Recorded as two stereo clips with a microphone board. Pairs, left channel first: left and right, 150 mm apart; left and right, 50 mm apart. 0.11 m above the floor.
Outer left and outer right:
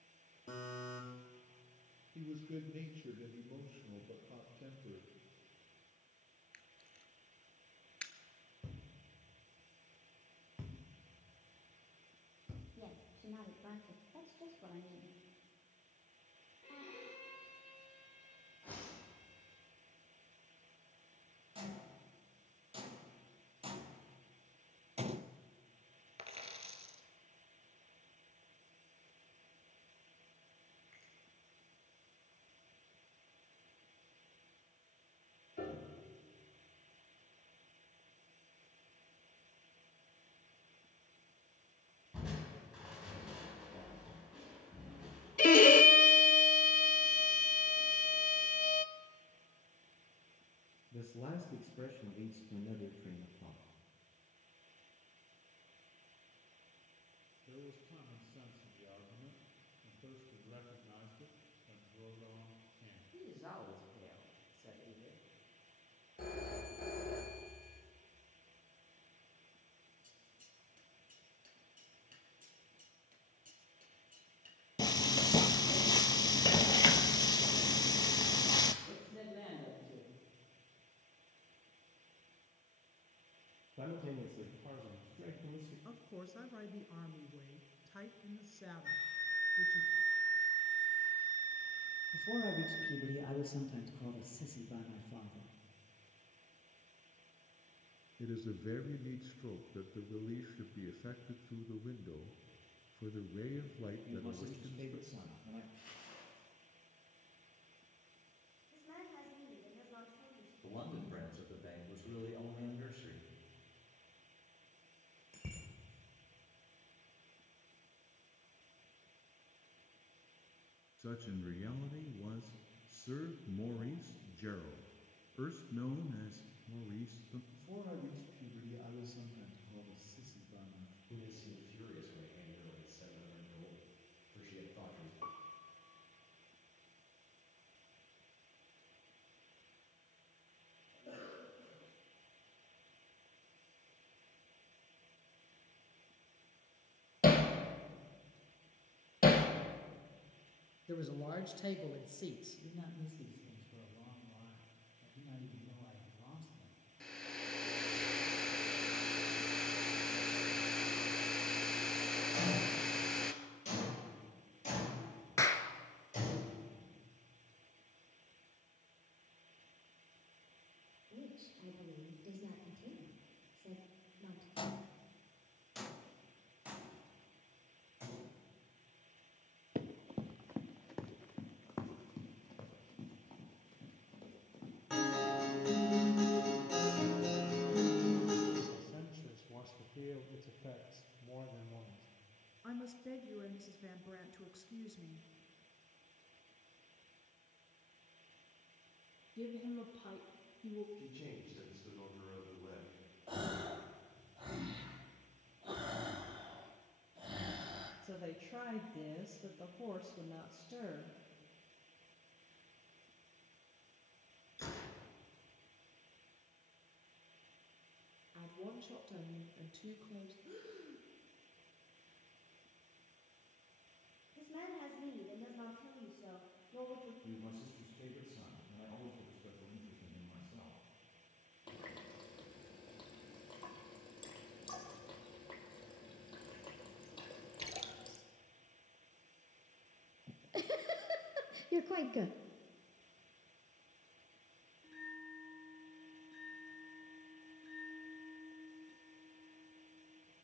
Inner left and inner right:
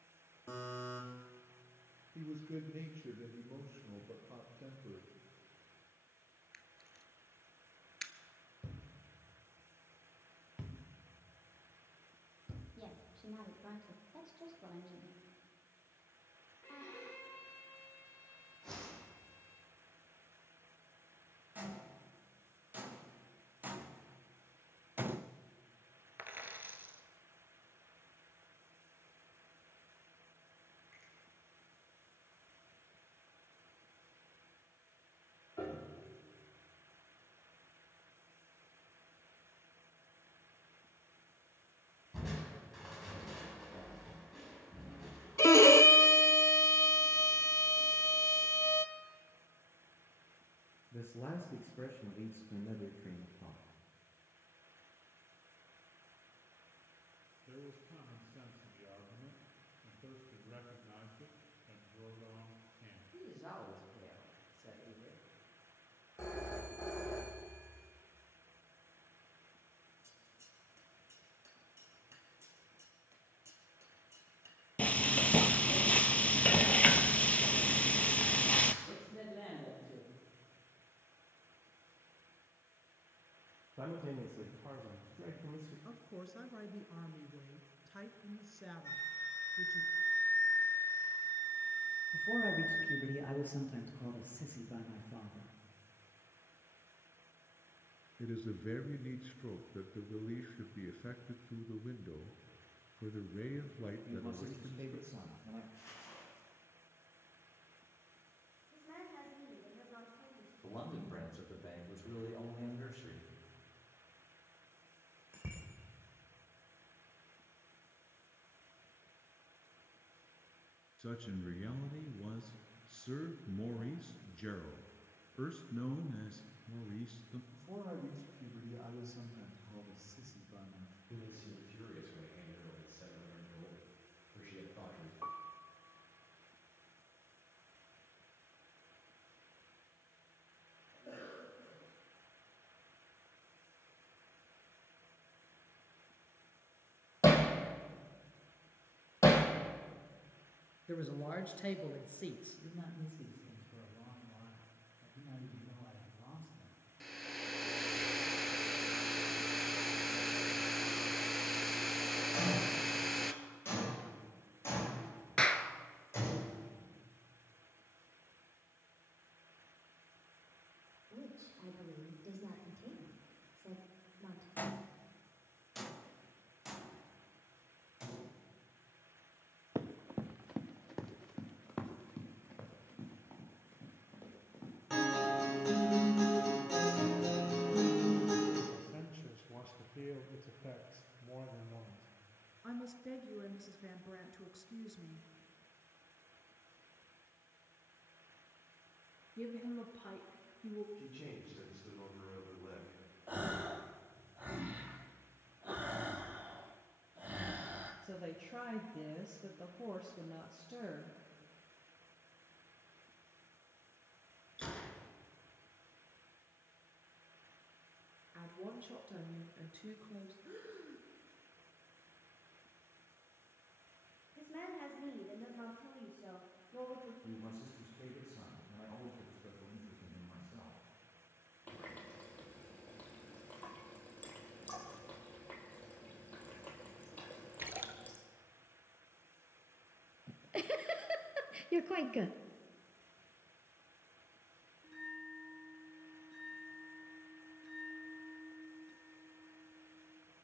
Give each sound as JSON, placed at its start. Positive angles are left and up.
{"t": 0.5, "sound": "a buzzer", "side_deg": 50, "distance_m": 4.5}
{"t": 2.1, "sound": "a man speaking", "side_deg": -60, "distance_m": 2.5}
{"t": 6.5, "sound": "a camera shutter", "side_deg": 5, "distance_m": 0.9}
{"t": 8.6, "sound": "a thud", "side_deg": -10, "distance_m": 2.0}
{"t": 12.8, "sound": "a woman speaking", "side_deg": -15, "distance_m": 3.5}
{"t": 16.6, "sound": "a violin", "side_deg": 40, "distance_m": 3.0}
{"t": 18.6, "sound": "a whoosh", "side_deg": 10, "distance_m": 4.5}
{"t": 21.6, "sound": "footsteps", "side_deg": -35, "distance_m": 4.5}
{"t": 26.2, "sound": "a dropped coin", "side_deg": -45, "distance_m": 1.0}
{"t": 30.9, "sound": "a finger snap", "side_deg": 5, "distance_m": 5.5}
{"t": 35.6, "sound": "a piano", "side_deg": 65, "distance_m": 6.5}
{"t": 42.1, "sound": "crushing", "side_deg": -5, "distance_m": 8.0}
{"t": 45.4, "sound": "a violin", "side_deg": 70, "distance_m": 0.5}
{"t": 50.9, "sound": "a man speaking", "side_deg": 50, "distance_m": 1.7}
{"t": 57.5, "sound": "a man speaking", "side_deg": -35, "distance_m": 2.5}
{"t": 63.1, "sound": "a woman speaking", "side_deg": 0, "distance_m": 5.0}
{"t": 66.2, "sound": "a phone ringing", "side_deg": 70, "distance_m": 4.0}
{"t": 70.0, "sound": "scissors", "side_deg": -65, "distance_m": 2.5}
{"t": 74.8, "sound": "frying", "side_deg": 25, "distance_m": 0.7}
{"t": 78.8, "sound": "a man speaking", "side_deg": 10, "distance_m": 8.5}
{"t": 83.8, "sound": "a man speaking", "side_deg": -55, "distance_m": 2.5}
{"t": 85.8, "sound": "a woman speaking", "side_deg": 0, "distance_m": 1.2}
{"t": 88.8, "sound": "a flute", "side_deg": 60, "distance_m": 3.0}
{"t": 92.1, "sound": "a man speaking", "side_deg": 35, "distance_m": 2.5}
{"t": 98.2, "sound": "a man speaking", "side_deg": 25, "distance_m": 1.2}
{"t": 104.1, "sound": "a man speaking", "side_deg": -50, "distance_m": 2.5}
{"t": 105.7, "sound": "crumpling", "side_deg": 60, "distance_m": 8.0}
{"t": 108.7, "sound": "a woman speaking", "side_deg": 20, "distance_m": 6.5}
{"t": 110.6, "sound": "a man speaking", "side_deg": 75, "distance_m": 5.5}
{"t": 115.3, "sound": "a bicycle bell", "side_deg": -45, "distance_m": 4.5}
{"t": 121.0, "sound": "a man speaking", "side_deg": 15, "distance_m": 1.1}
{"t": 127.5, "sound": "a man speaking", "side_deg": -75, "distance_m": 4.0}
{"t": 131.1, "sound": "a man speaking", "side_deg": 40, "distance_m": 6.5}
{"t": 135.2, "sound": "a piano", "side_deg": -55, "distance_m": 1.1}
{"t": 140.9, "sound": "a cough", "side_deg": 45, "distance_m": 2.5}
{"t": 147.2, "sound": "hammering", "side_deg": 70, "distance_m": 2.5}
{"t": 150.9, "sound": "a man speaking", "side_deg": 30, "distance_m": 1.5}
{"t": 152.6, "sound": "a man speaking", "side_deg": 35, "distance_m": 3.5}
{"t": 157.0, "sound": "a hair dryer", "side_deg": 5, "distance_m": 1.2}
{"t": 162.3, "sound": "footsteps", "side_deg": 45, "distance_m": 8.0}
{"t": 165.4, "sound": "a clap", "side_deg": 20, "distance_m": 1.1}
{"t": 171.1, "sound": "a woman speaking", "side_deg": -65, "distance_m": 4.5}
{"t": 174.6, "sound": "footsteps", "side_deg": 35, "distance_m": 1.0}
{"t": 179.8, "sound": "running footsteps", "side_deg": -65, "distance_m": 0.9}
{"t": 184.9, "sound": "a guitar", "side_deg": 5, "distance_m": 9.0}
{"t": 188.7, "sound": "a man speaking", "side_deg": 30, "distance_m": 2.5}
{"t": 192.6, "sound": "a woman speaking", "side_deg": 0, "distance_m": 1.7}
{"t": 199.4, "sound": "a woman speaking", "side_deg": 35, "distance_m": 1.8}
{"t": 200.9, "sound": "a man speaking", "side_deg": 25, "distance_m": 8.0}
{"t": 203.3, "sound": "a gasp", "side_deg": -35, "distance_m": 1.6}
{"t": 208.0, "sound": "a woman speaking", "side_deg": 0, "distance_m": 1.9}
{"t": 214.6, "sound": "a gunshot", "side_deg": 20, "distance_m": 1.8}
{"t": 218.3, "sound": "a woman speaking", "side_deg": -30, "distance_m": 2.0}
{"t": 220.4, "sound": "breathing", "side_deg": -35, "distance_m": 2.5}
{"t": 224.4, "sound": "a woman speaking", "side_deg": 35, "distance_m": 3.0}
{"t": 227.2, "sound": "a man speaking", "side_deg": 55, "distance_m": 5.0}
{"t": 231.7, "sound": "a running tap", "side_deg": 30, "distance_m": 2.5}
{"t": 237.6, "sound": "a splash", "side_deg": -45, "distance_m": 0.9}
{"t": 240.3, "sound": "a giggle", "side_deg": -25, "distance_m": 0.9}
{"t": 244.8, "sound": "a bell", "side_deg": -5, "distance_m": 1.9}